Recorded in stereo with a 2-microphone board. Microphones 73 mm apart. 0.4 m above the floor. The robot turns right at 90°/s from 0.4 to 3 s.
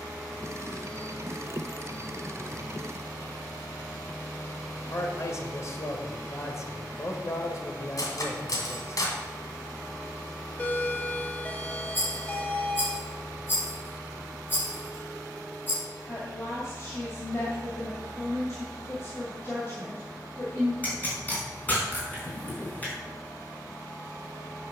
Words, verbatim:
Hard ice and go slow. That's both dogs will be out here. At last she is met with an opponent who puts her judgment, her in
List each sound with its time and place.
4.8 s a man speaking: 45° left (ahead or behind), 1.7 m
8.0 s cutlery clinking: 55° left (ahead or behind), 2 m
10.6 s a doorbell: 25° left (ahead or behind), 1.3 m
11.9 s a rattle: 30° left (ahead or behind), 5 m
16.1 s a woman speaking: 40° left (ahead or behind), 2 m
20.8 s a pop: 25° left (ahead or behind), 4 m
22.2 s a drawer: 30° left (ahead or behind), 2.5 m